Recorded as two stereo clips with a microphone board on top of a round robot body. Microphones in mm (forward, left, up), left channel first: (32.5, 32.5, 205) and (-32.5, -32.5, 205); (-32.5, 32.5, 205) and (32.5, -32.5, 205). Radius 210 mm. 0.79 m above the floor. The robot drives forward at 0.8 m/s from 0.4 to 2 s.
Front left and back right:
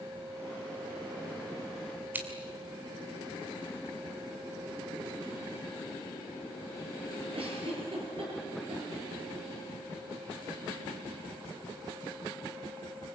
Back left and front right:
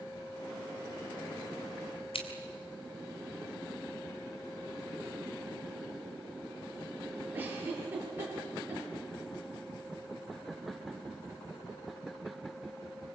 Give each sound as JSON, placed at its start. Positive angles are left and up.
{"t": 2.1, "sound": "scissors", "azimuth_deg": 150, "distance_m": 3.0}
{"t": 7.3, "sound": "a giggle", "azimuth_deg": -115, "distance_m": 6.0}